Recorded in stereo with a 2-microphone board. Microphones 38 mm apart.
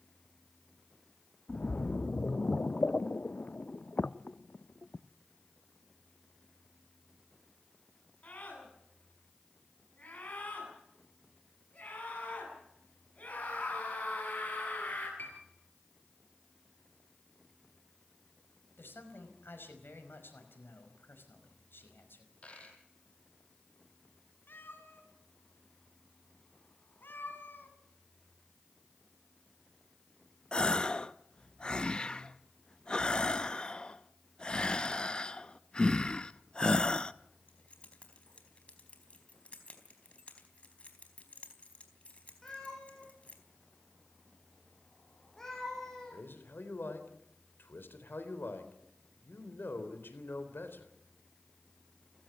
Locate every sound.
1.5 s a splash: 45° left (ahead or behind), 0.6 m
8.2 s a scream: 40° left (ahead or behind), 8.5 m
15.2 s a piano: 50° left (ahead or behind), 7 m
18.8 s a man speaking: 70° left (ahead or behind), 5 m
22.4 s a dropped coin: 30° left (ahead or behind), 4.5 m
24.5 s a cat meowing: 65° left (ahead or behind), 3.5 m
30.5 s a gasp: 20° left (ahead or behind), 0.8 m
37.5 s keys jangling: 30° left (ahead or behind), 4 m
42.4 s a cat meowing: 10° left (ahead or behind), 7 m
46.1 s a man speaking: 65° left (ahead or behind), 4 m